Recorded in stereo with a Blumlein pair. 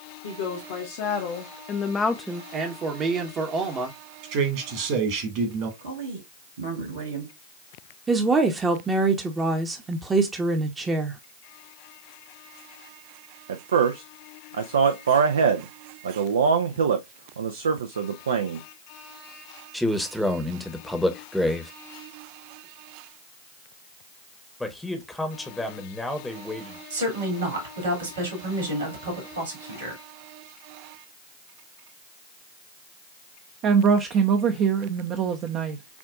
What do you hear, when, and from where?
0.2 s a woman speaking: 60° left, 1.3 m; by 2.4 s 15° right, 0.5 m
2.5 s a man speaking: 30° right, 1.0 m
4.2 s a man speaking: 50° right, 2.0 m
5.8 s a woman speaking: 60° right, 3 m
8.1 s a woman speaking: 15° right, 0.9 m
13.5 s a man speaking: 65° right, 0.5 m
19.7 s a man speaking: straight ahead, 1.0 m
24.6 s a man speaking: 5° left, 1.0 m
26.9 s a woman speaking: 65° right, 2.5 m
33.6 s a woman speaking: 35° right, 0.7 m